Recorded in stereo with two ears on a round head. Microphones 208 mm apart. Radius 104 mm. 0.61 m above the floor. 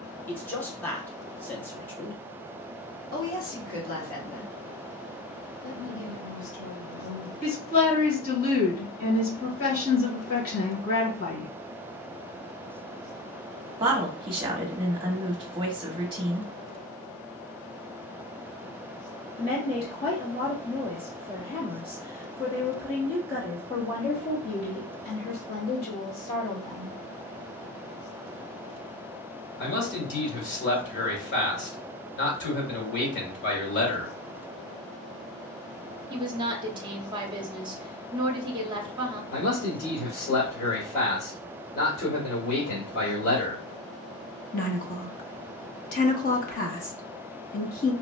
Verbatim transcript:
It's just that, said Sir Richmond. Oh, yes, you could, laughed Edna. Let me get a more story. His flatteries delude, and his professions of affection gratify you. Bottle, he shouted in an unmoved voice of routine. The men made quite a lot of noise with their hammers, for they were putting new gutter. Her wonderful beauty and her splendid jewels startled them. I must indeed have slept very fast, not to have been awakened by your letter. He was not detained by business, nor did he get left behind. I must indeed have slept very fast, not to have been awakened by your letter. Nine o'clock. Ten o'clock passed, and he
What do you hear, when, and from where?
0.3 s a man speaking: 10° left (ahead or behind), 0.8 m
3.1 s a woman speaking: 40° left (ahead or behind), 1.4 m
5.6 s a woman speaking: 65° left (ahead or behind), 2 m
7.4 s a woman speaking: 75° left (ahead or behind), 2 m
13.8 s a woman speaking: 20° right (ahead or behind), 1.0 m
19.4 s a woman speaking: 25° left (ahead or behind), 1.4 m
23.7 s a woman speaking: 35° left (ahead or behind), 0.9 m
29.6 s a man speaking: 50° left (ahead or behind), 1.7 m
36.1 s a woman speaking: 20° right (ahead or behind), 0.8 m
39.3 s a man speaking: 55° left (ahead or behind), 2.5 m
44.5 s a woman speaking: 35° left (ahead or behind), 0.7 m